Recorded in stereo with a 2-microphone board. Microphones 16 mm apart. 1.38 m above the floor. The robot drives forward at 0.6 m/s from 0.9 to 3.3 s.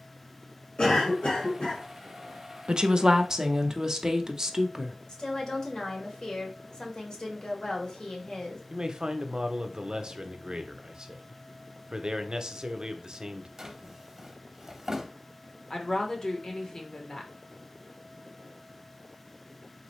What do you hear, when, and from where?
0.8 s a cough: 65° left (ahead or behind), 2 m; by 1.8 s 80° left, 2 m
2.7 s a woman speaking: 65° right (ahead or behind), 0.6 m; by 5.0 s 40° right (ahead or behind), 0.8 m
5.1 s a woman speaking: 45° left (ahead or behind), 1.6 m
8.7 s a man speaking: 50° right (ahead or behind), 0.6 m
13.6 s a drawer: 25° right (ahead or behind), 0.7 m
15.7 s a woman speaking: 35° left (ahead or behind), 1.3 m